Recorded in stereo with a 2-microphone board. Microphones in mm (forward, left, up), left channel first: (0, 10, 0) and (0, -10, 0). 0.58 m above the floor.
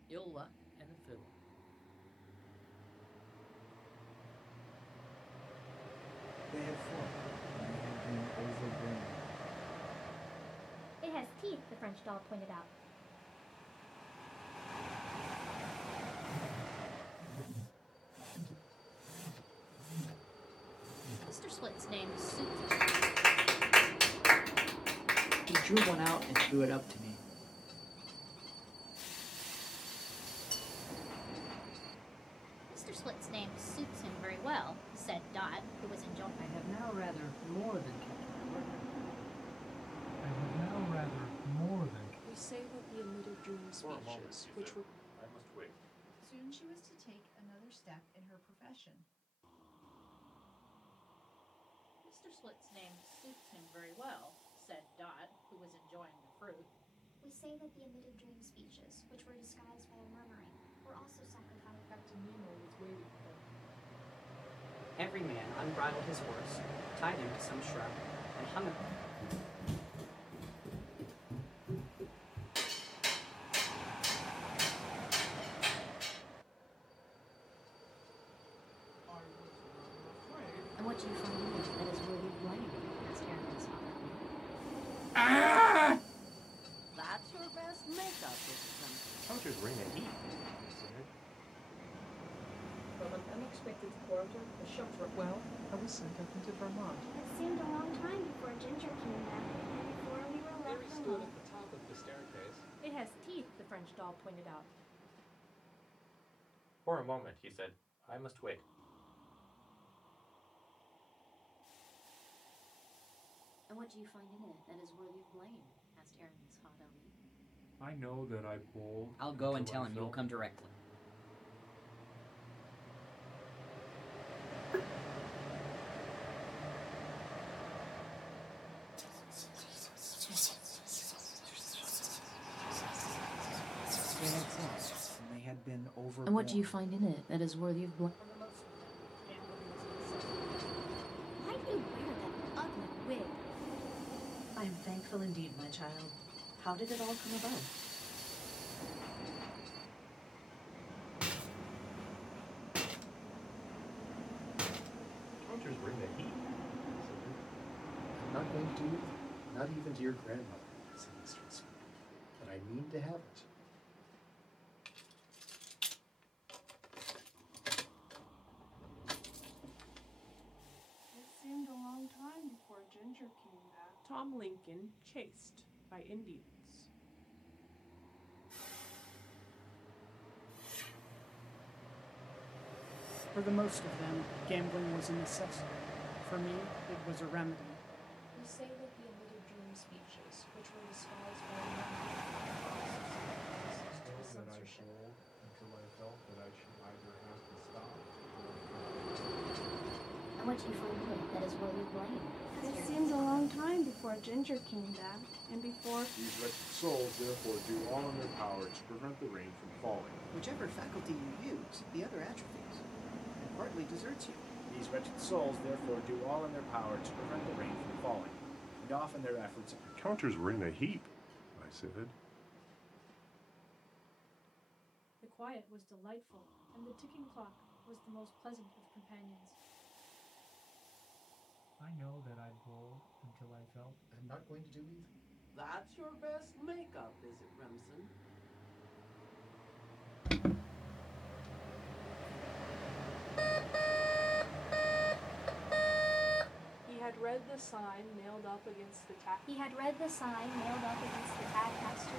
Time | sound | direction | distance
0.1 | a man speaking | 25° left (ahead or behind) | 0.8 m
6.5 | a man speaking | 15° right (ahead or behind) | 1.4 m
11.0 | a woman speaking | 40° right (ahead or behind) | 1.0 m
16.2 | a whoosh | 20° left (ahead or behind) | 1.4 m
21.2 | a woman speaking | 15° right (ahead or behind) | 0.7 m
22.7 | a clap | 35° left (ahead or behind) | 2.5 m
25.5 | a man speaking | 40° right (ahead or behind) | 1.4 m
30.5 | a bell | 45° left (ahead or behind) | 2.5 m
32.7 | a woman speaking | 30° right (ahead or behind) | 0.6 m
36.4 | a man speaking | 45° left (ahead or behind) | 1.0 m
40.2 | a man speaking | 40° left (ahead or behind) | 3 m
42.3 | a woman speaking | 20° right (ahead or behind) | 1.1 m
43.8 | a man speaking | 5° right (ahead or behind) | 2.5 m
46.2 | a woman speaking | 10° left (ahead or behind) | 2.5 m
52.0 | a woman speaking | 50° left (ahead or behind) | 1.5 m
57.2 | a woman speaking | 50° left (ahead or behind) | 2.5 m
61.9 | a woman speaking | 45° right (ahead or behind) | 1.7 m
65.0 | a man speaking | 55° left (ahead or behind) | 1.8 m
68.8 | running footsteps | 30° right (ahead or behind) | 0.7 m
72.5 | hammering | centre (ahead or behind) | 2.5 m
79.1 | a woman speaking | 10° right (ahead or behind) | 3 m
80.8 | a woman speaking | 40° right (ahead or behind) | 0.8 m
85.2 | a shout | centre (ahead or behind) | 0.9 m
87.0 | a woman speaking | 10° right (ahead or behind) | 0.6 m
89.1 | a man speaking | 25° left (ahead or behind) | 0.8 m
93.0 | a woman speaking | 10° right (ahead or behind) | 2.5 m
95.2 | a woman speaking | 25° right (ahead or behind) | 1.1 m
97.1 | a woman speaking | 45° left (ahead or behind) | 1.5 m
100.6 | a man speaking | 60° left (ahead or behind) | 1.7 m
102.8 | a woman speaking | 5° right (ahead or behind) | 0.8 m
106.9 | a man speaking | 25° left (ahead or behind) | 2 m
113.7 | a woman speaking | 30° right (ahead or behind) | 1.5 m
117.8 | a man speaking | 10° left (ahead or behind) | 1.2 m
119.2 | a man speaking | 20° left (ahead or behind) | 0.8 m
124.7 | tapping | 65° right (ahead or behind) | 0.7 m
129.0 | whispering | 20° right (ahead or behind) | 0.9 m
134.2 | a man speaking | 35° right (ahead or behind) | 0.8 m
136.3 | a woman speaking | 15° right (ahead or behind) | 0.7 m
138.2 | a man speaking | 30° left (ahead or behind) | 2.5 m
141.4 | a woman speaking | 5° left (ahead or behind) | 0.6 m
144.6 | a woman speaking | 25° left (ahead or behind) | 1.7 m
151.2 | a rattle | 85° right | 0.6 m
155.3 | a man speaking | 50° left (ahead or behind) | 2.0 m
158.2 | a man speaking | 15° left (ahead or behind) | 2.5 m
164.8 | keys jangling | 35° left (ahead or behind) | 0.9 m
171.1 | a woman speaking | 45° left (ahead or behind) | 2.0 m
174.1 | a woman speaking | 20° left (ahead or behind) | 0.7 m
178.5 | a whoosh | 70° left (ahead or behind) | 1.1 m
183.3 | a man speaking | 10° right (ahead or behind) | 0.7 m
188.3 | a woman speaking | 40° left (ahead or behind) | 3 m
193.8 | a man speaking | 20° left (ahead or behind) | 2.5 m
200.4 | a woman speaking | 15° left (ahead or behind) | 2.5 m
202.6 | a woman speaking | 20° left (ahead or behind) | 0.6 m
206.2 | a man speaking | 40° right (ahead or behind) | 0.9 m
210.3 | a man speaking | 35° right (ahead or behind) | 0.9 m
214.7 | a man speaking | 15° right (ahead or behind) | 1.1 m
219.8 | a man speaking | 20° right (ahead or behind) | 0.7 m
225.2 | a woman speaking | 15° right (ahead or behind) | 1.3 m
231.8 | a man speaking | 15° right (ahead or behind) | 3 m
234.1 | a man speaking | 30° left (ahead or behind) | 3 m
235.6 | a woman speaking | 5° right (ahead or behind) | 2 m
240.2 | an alarm | 40° left (ahead or behind) | 1.1 m
246.9 | a woman speaking | 60° left (ahead or behind) | 1.3 m
249.5 | a woman speaking | 35° left (ahead or behind) | 1.2 m